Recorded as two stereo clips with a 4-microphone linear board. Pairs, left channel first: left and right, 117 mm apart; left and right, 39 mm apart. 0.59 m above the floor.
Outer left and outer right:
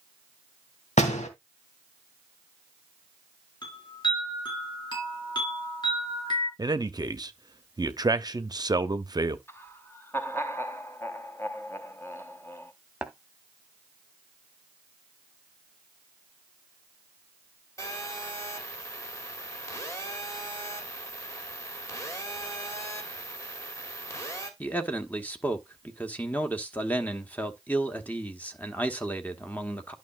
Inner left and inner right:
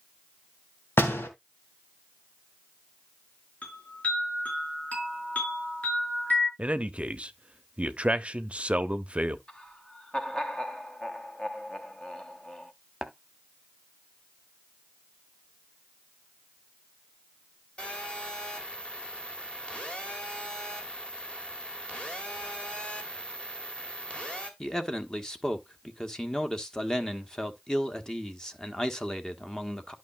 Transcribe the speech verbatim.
In any case, the attractions seldom fail. He evidently spoke because he noticed Olenin felt ill at ease and isolated among the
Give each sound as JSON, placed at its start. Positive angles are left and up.
{"t": 1.0, "sound": "a door slam", "side_deg": 70, "distance_m": 2.5}
{"t": 3.6, "sound": "a chime", "side_deg": 40, "distance_m": 5.0}
{"t": 6.6, "sound": "a man speaking", "side_deg": -35, "distance_m": 0.7}
{"t": 9.5, "sound": "laughter", "side_deg": 20, "distance_m": 1.0}
{"t": 13.0, "sound": "tapping", "side_deg": -10, "distance_m": 0.9}
{"t": 17.8, "sound": "a phone buzzing", "side_deg": 25, "distance_m": 2.5}
{"t": 24.6, "sound": "a man speaking", "side_deg": 15, "distance_m": 1.2}